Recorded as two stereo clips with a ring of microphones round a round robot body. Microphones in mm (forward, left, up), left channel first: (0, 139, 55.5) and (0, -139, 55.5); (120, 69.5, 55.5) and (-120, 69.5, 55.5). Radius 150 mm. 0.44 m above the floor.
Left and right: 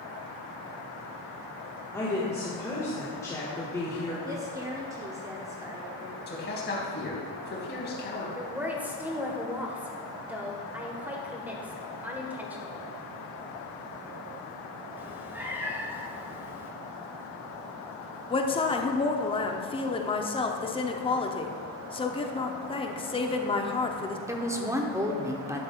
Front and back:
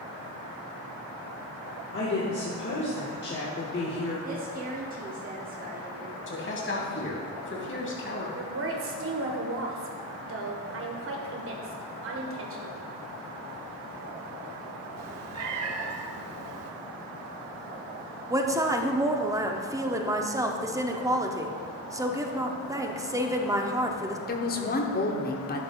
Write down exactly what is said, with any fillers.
I didn't suppose that Jack would be here. This guarantee satisfied everyone. So cast out fear, for fear is cowardly. Words sting like a wasp, though I am quite convinced, unintentionally. Whence I, who mortal am, feel in myself this inequality, so give not thanks, save in my heart for this. There was one old maid by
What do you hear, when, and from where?
1.9 s a woman speaking: 15° left, 1.9 m
4.2 s a woman speaking: 160° right, 1.2 m
6.3 s a man speaking: 35° left, 3 m
8.3 s a woman speaking: 175° right, 1.7 m
15.0 s a cat meowing: 175° right, 1.1 m
18.3 s a woman speaking: 125° left, 1.0 m
24.3 s a woman speaking: 15° right, 1.1 m